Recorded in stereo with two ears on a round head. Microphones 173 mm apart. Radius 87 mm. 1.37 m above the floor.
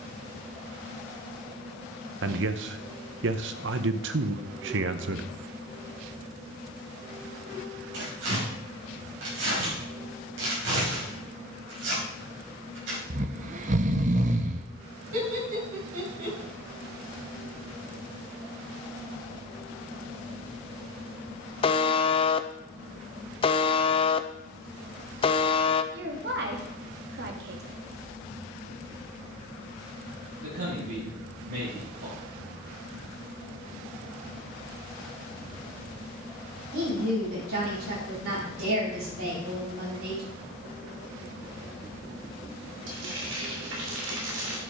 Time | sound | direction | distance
2.2 | a man speaking | 70° right (ahead or behind) | 0.9 m
7.9 | tearing paper | 65° right (ahead or behind) | 6 m
13.1 | snoring | 40° right (ahead or behind) | 0.7 m
15.1 | laughter | 75° right (ahead or behind) | 7 m
21.6 | a buzzer | 30° left (ahead or behind) | 0.5 m
25.9 | a woman speaking | 55° right (ahead or behind) | 1.9 m
30.4 | a man speaking | 60° right (ahead or behind) | 5.5 m
36.7 | a woman speaking | 85° right | 6 m
42.9 | frying | 65° right (ahead or behind) | 3 m